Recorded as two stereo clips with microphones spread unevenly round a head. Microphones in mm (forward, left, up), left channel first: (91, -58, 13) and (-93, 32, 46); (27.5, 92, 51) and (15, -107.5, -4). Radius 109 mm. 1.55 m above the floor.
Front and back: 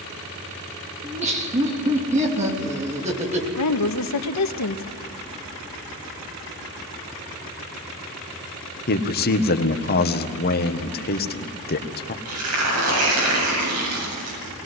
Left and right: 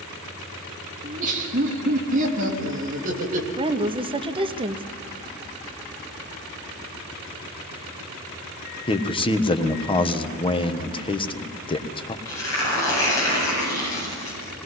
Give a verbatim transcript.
Man loses such a distance. He perceives that in the pauses of weighing and tasting, Dick talks.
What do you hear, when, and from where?
1.0 s laughter: 145° right, 3.5 m
3.6 s a woman speaking: 25° right, 1.5 m
8.9 s a man speaking: 20° left, 1.4 m
12.2 s tearing paper: 160° left, 9 m